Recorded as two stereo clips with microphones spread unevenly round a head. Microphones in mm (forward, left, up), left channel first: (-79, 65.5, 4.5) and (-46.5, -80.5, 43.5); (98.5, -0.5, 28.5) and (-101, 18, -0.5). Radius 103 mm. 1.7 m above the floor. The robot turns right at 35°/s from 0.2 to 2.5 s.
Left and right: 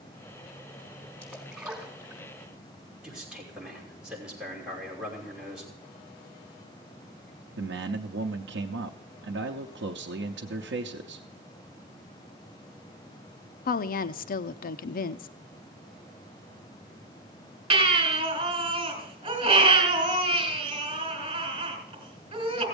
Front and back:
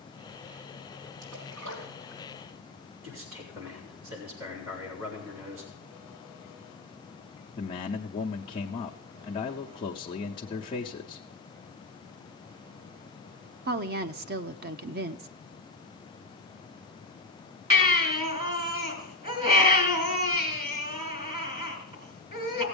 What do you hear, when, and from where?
1.2 s a splash: 175° right, 4.5 m; by 2.2 s 140° right, 4.5 m
3.0 s a man speaking: 160° right, 5.5 m
7.6 s a man speaking: 75° right, 0.7 m
13.7 s a woman speaking: 135° left, 0.5 m
17.7 s a baby crying: 120° right, 3 m